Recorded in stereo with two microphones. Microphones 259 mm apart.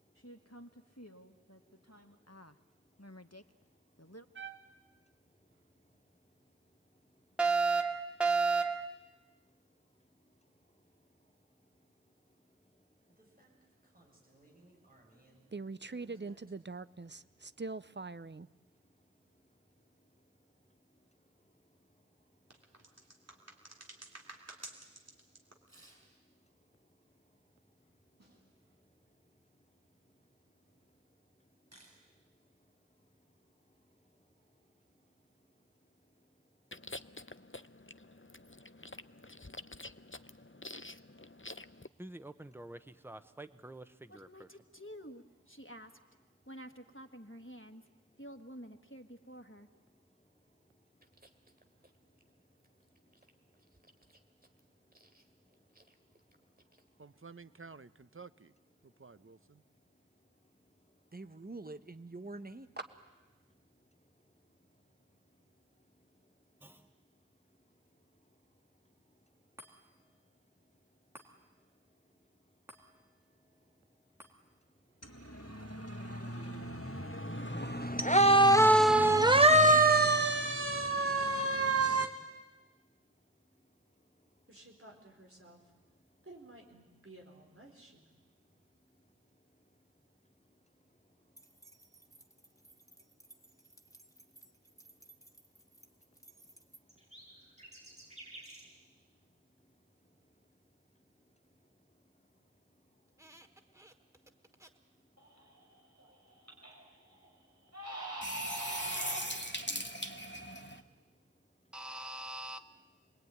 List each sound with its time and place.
0.1 s a woman speaking: 50° left (ahead or behind), 1.0 m; by 2.2 s 80° left, 2.5 m
2.3 s a woman speaking: 70° left (ahead or behind), 1.1 m
4.3 s a trumpet: 45° right (ahead or behind), 1.5 m
7.4 s a fire alarm: 5° right (ahead or behind), 1.5 m
13.1 s a man speaking: 35° right (ahead or behind), 7.5 m
15.5 s a woman speaking: 45° right (ahead or behind), 0.6 m
22.5 s a crack: 75° right (ahead or behind), 3 m
25.7 s tearing paper: 55° right (ahead or behind), 6 m
28.2 s a snare drum: 80° right, 10 m
31.7 s a camera shutter: 85° right, 7.5 m
36.7 s chewing: 50° left (ahead or behind), 0.5 m
42.0 s a man speaking: 10° right (ahead or behind), 1.0 m
44.1 s a woman speaking: 50° left (ahead or behind), 1.5 m
51.0 s chewing: 35° right (ahead or behind), 1.8 m
57.0 s a man speaking: 55° right (ahead or behind), 0.7 m
61.1 s a man speaking: 35° right (ahead or behind), 0.9 m
62.8 s a clap: 40° right (ahead or behind), 1.3 m
66.6 s a clunk: 10° right (ahead or behind), 1.3 m
69.6 s a chime: 10° right (ahead or behind), 3 m
75.0 s a siren: 70° left (ahead or behind), 2.5 m; by 82.1 s 65° right (ahead or behind), 2 m
84.5 s a woman speaking: 55° right (ahead or behind), 4.5 m
91.4 s keys jangling: 10° left (ahead or behind), 1.4 m
96.9 s a bird: 25° right (ahead or behind), 8 m
103.1 s a squeak: 10° right (ahead or behind), 1.3 m
105.2 s a baby crying: 80° right, 5.5 m
108.2 s a running tap: 45° left (ahead or behind), 1.3 m
111.7 s a buzzer: 5° right (ahead or behind), 1.0 m